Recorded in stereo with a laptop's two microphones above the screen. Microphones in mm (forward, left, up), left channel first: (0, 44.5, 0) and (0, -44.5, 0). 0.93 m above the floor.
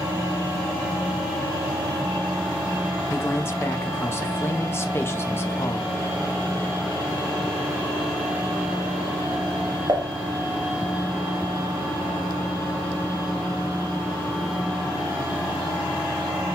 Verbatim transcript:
He glanced back across the flaming spaciousness of hall.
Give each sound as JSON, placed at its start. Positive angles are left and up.
{"t": 3.1, "sound": "a man speaking", "side_deg": 25, "distance_m": 0.7}
{"t": 9.9, "sound": "dishes clattering", "side_deg": -50, "distance_m": 1.2}